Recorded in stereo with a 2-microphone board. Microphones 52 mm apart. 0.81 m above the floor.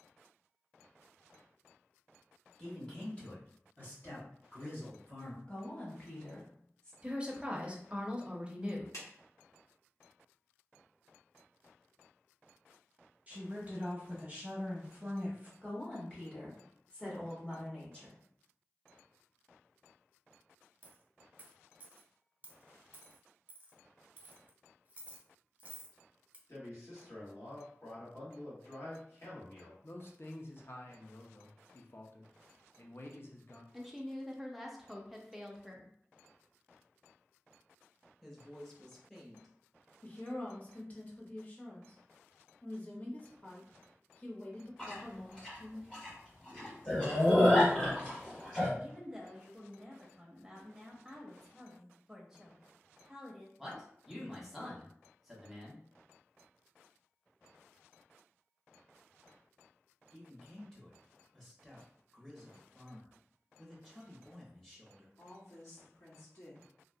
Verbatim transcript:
Even came to it, a stout, grizzled farmer. Go on, Peter. To her surprise, Arnold already knew. She ripped it off with a shudder and flung it. F- Go on, Peter, said Old Mother Nature. Debbie's sister-in-law brought a bundle of dried chamomile. Most things is high and low, though, he faltered, and wages is gone. And she knew that her last hope had failed her. His voice was faint. The Huron was content with the assurance. And resuming his pipe, he waited the proper moment to move. Even though you will never climb the mountain now, I will tell you for a joke how it is. What? You, my son? Said the man. Even came to it, a stout, grizzled farmer, with a chubby boy on his shoulder. All this the prince did,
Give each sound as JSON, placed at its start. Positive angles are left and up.
{"t": 2.6, "sound": "a man speaking", "side_deg": 10, "distance_m": 1.5}
{"t": 5.5, "sound": "a woman speaking", "side_deg": 35, "distance_m": 1.0}
{"t": 7.0, "sound": "a woman speaking", "side_deg": -20, "distance_m": 0.6}
{"t": 8.9, "sound": "a clap", "side_deg": 70, "distance_m": 1.1}
{"t": 13.3, "sound": "a woman speaking", "side_deg": -30, "distance_m": 0.9}
{"t": 15.6, "sound": "a woman speaking", "side_deg": 20, "distance_m": 1.2}
{"t": 20.8, "sound": "a dropped coin", "side_deg": -30, "distance_m": 0.8}
{"t": 26.5, "sound": "a man speaking", "side_deg": 75, "distance_m": 1.9}
{"t": 29.8, "sound": "a man speaking", "side_deg": 50, "distance_m": 0.5}
{"t": 33.7, "sound": "a woman speaking", "side_deg": 0, "distance_m": 0.5}
{"t": 38.2, "sound": "a woman speaking", "side_deg": 5, "distance_m": 0.9}
{"t": 40.0, "sound": "a woman speaking", "side_deg": 30, "distance_m": 0.9}
{"t": 44.8, "sound": "chewing", "side_deg": 20, "distance_m": 1.5}
{"t": 48.8, "sound": "a woman speaking", "side_deg": -10, "distance_m": 0.9}
{"t": 53.6, "sound": "a man speaking", "side_deg": 0, "distance_m": 1.3}
{"t": 60.1, "sound": "a man speaking", "side_deg": 5, "distance_m": 1.2}
{"t": 65.2, "sound": "a woman speaking", "side_deg": 65, "distance_m": 1.6}